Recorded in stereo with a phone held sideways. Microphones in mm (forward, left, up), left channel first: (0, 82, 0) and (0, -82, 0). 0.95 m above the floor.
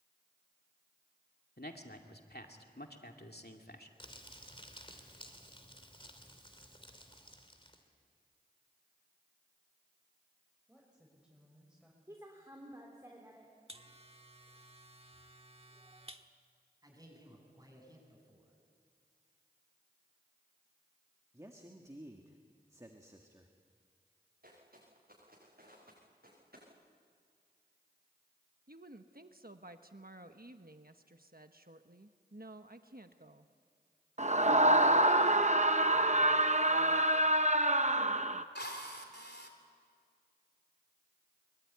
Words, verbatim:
The next night was passed much after the same fashion. What? Said the gentleman, stopping. He's a humbug, said another. I gave him a quiet hit before. Yes, indeed, said his sister. You wouldn't think so by tomorrow evening, Esther said shortly. No, I can't go.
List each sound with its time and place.
1.6 s a man speaking: 65° left (ahead or behind), 2.5 m
4.0 s crumpling: 30° left (ahead or behind), 3 m
10.7 s a woman speaking: 5° right (ahead or behind), 5.5 m
12.1 s a woman speaking: 15° right (ahead or behind), 3.5 m
13.7 s a buzzer: 35° right (ahead or behind), 1.2 m
16.8 s a man speaking: 20° right (ahead or behind), 8 m
21.3 s a man speaking: 20° right (ahead or behind), 1.8 m
24.4 s footsteps: 60° right (ahead or behind), 9 m; by 26.7 s 65° right (ahead or behind), 10 m
28.7 s a woman speaking: 60° right (ahead or behind), 1.2 m
34.2 s a scream: 40° right (ahead or behind), 0.7 m
38.5 s a drill: 75° left (ahead or behind), 3 m